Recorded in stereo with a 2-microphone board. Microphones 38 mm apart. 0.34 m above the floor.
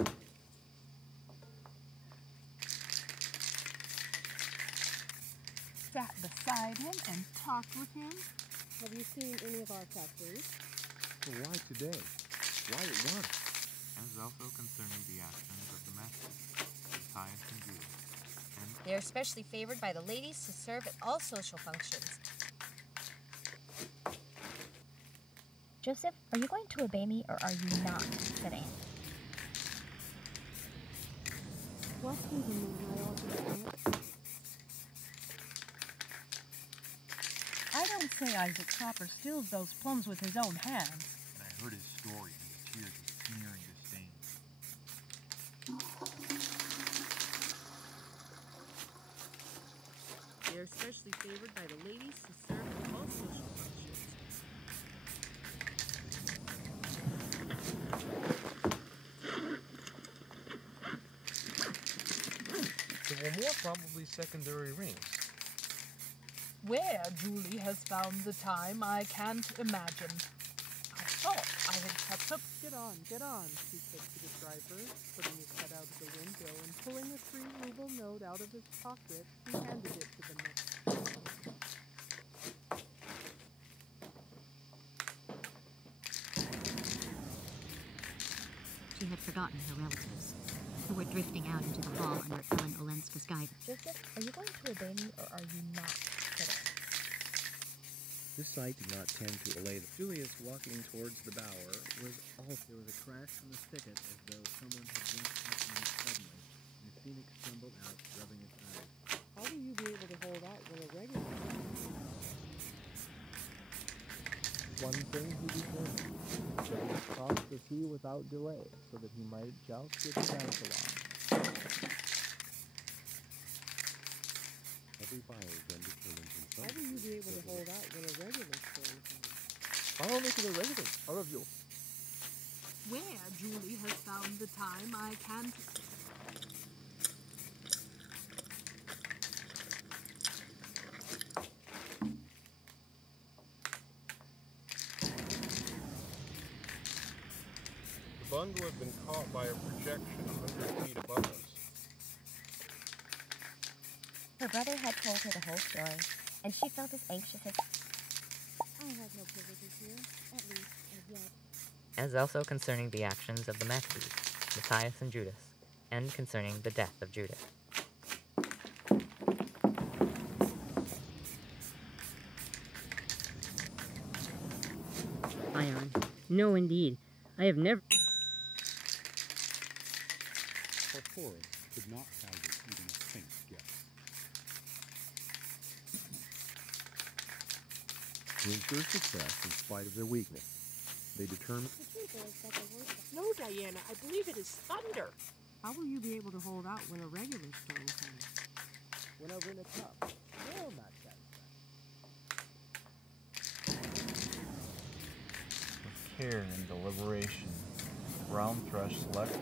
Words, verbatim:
Sat beside him and talked with him. Have you seen any of our factories? Well, why today? Why at once? As also concerning the actions of the masters, his highest and due. And they are especially favored by the ladies to serve at all social functions. Joseph, are you going to obey me or are you not? Said Anne. What do you mean, my old man? I don't say Isaac Cropper steals those plums with his own hands. And I heard his story and the tears of sneering disdain. They are especially favored by the ladies to serve at all social functions. There were more probably secondary rings. Where Julie has found the time, I can't imagine. I thought I had kept up. Get on, get on, he said to the driver, putting his head out of the window and pulling a three-ruble note out of his pocket, he handed it to the man. She had forgotten her relatives, who were drifting out into the hall under Ellen Olenska's guidance. Joseph, are you going to obey me or are you not? This sight did not tend to allay the... Julius, walking towards the bower, was also... There was a crash from the spigot as though someone had jumped up on it suddenly, and the phoenix stumbled out, rubbing its eyes. How will you be able to hold out with a regular? One thing he determined, that he crossed the sea without delay, so that he might joust with Lancelot. Every buyer then determines himself. How will you be able to hold out when a regular story comes? Follow me to the residence, all of you. Where Julie has found the time, I can't... The bundle had been caught by a projection a hundred feet above us. Her brother had told her the whole story, and she felt as anxious as... I have no privileges here, at least, as yet. As also concerning the actions of the Maccabees, Matthias and Judas, and concerning the death of Judas. Ion. No, indeed. I have never... Prochorus could not hazard even a faint guess. To ensure success in spite of their weakness, they determined... The truth is that the worst... No, Diana, I believe it is thunder. How will you be able to hold out when a regular storm comes? When over in a cup. Well, not that. With care and deliberation, Brown Thrush selected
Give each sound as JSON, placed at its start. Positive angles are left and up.
{"t": 5.9, "sound": "a woman speaking", "side_deg": 60}
{"t": 8.8, "sound": "a woman speaking", "side_deg": -20}
{"t": 11.2, "sound": "a man speaking", "side_deg": -50}
{"t": 14.0, "sound": "a man speaking", "side_deg": -30}
{"t": 18.9, "sound": "a woman speaking", "side_deg": 0}
{"t": 25.8, "sound": "a woman speaking", "side_deg": 35}
{"t": 32.0, "sound": "a woman speaking", "side_deg": -65}
{"t": 37.7, "sound": "a woman speaking", "side_deg": 50}
{"t": 41.4, "sound": "a man speaking", "side_deg": -60}
{"t": 45.7, "sound": "a toilet flushing", "side_deg": -5}
{"t": 50.5, "sound": "a woman speaking", "side_deg": -70}
{"t": 57.1, "sound": "a zipper", "side_deg": -10}
{"t": 63.1, "sound": "a man speaking", "side_deg": -20}
{"t": 66.6, "sound": "a woman speaking", "side_deg": 25}
{"t": 72.6, "sound": "a woman speaking", "side_deg": -45}
{"t": 79.5, "sound": "a thud", "side_deg": 50}
{"t": 84.0, "sound": "a thud", "side_deg": 35}
{"t": 89.0, "sound": "a woman speaking", "side_deg": -25}
{"t": 93.6, "sound": "a woman speaking", "side_deg": -35}
{"t": 98.4, "sound": "a man speaking", "side_deg": -55}
{"t": 100.0, "sound": "a man speaking", "side_deg": -60}
{"t": 102.7, "sound": "a man speaking", "side_deg": 30}
{"t": 109.4, "sound": "a woman speaking", "side_deg": 70}
{"t": 114.8, "sound": "a man speaking", "side_deg": -35}
{"t": 120.2, "sound": "a thud", "side_deg": 10}
{"t": 125.0, "sound": "a man speaking", "side_deg": 85}
{"t": 126.6, "sound": "a woman speaking", "side_deg": -75}
{"t": 130.0, "sound": "a man speaking", "side_deg": 15}
{"t": 132.8, "sound": "a woman speaking", "side_deg": 10}
{"t": 135.8, "sound": "chewing", "side_deg": -10}
{"t": 142.0, "sound": "knocking", "side_deg": -60}
{"t": 148.2, "sound": "a man speaking", "side_deg": -30}
{"t": 154.4, "sound": "a woman speaking", "side_deg": 55}
{"t": 156.6, "sound": "a pop", "side_deg": -50}
{"t": 158.8, "sound": "a woman speaking", "side_deg": -75}
{"t": 162.0, "sound": "a man speaking", "side_deg": 15}
{"t": 168.4, "sound": "running footsteps", "side_deg": 80}
{"t": 175.5, "sound": "a man speaking", "side_deg": -35}
{"t": 177.9, "sound": "a bell", "side_deg": 80}
{"t": 180.9, "sound": "a man speaking", "side_deg": -25}
{"t": 185.9, "sound": "a clunk", "side_deg": -65}
{"t": 188.4, "sound": "a man speaking", "side_deg": 60}
{"t": 191.8, "sound": "a woman speaking", "side_deg": -85}
{"t": 193.1, "sound": "a woman speaking", "side_deg": 5}
{"t": 195.6, "sound": "a woman speaking", "side_deg": 55}
{"t": 199.2, "sound": "a man speaking", "side_deg": -85}
{"t": 205.8, "sound": "a man speaking", "side_deg": -35}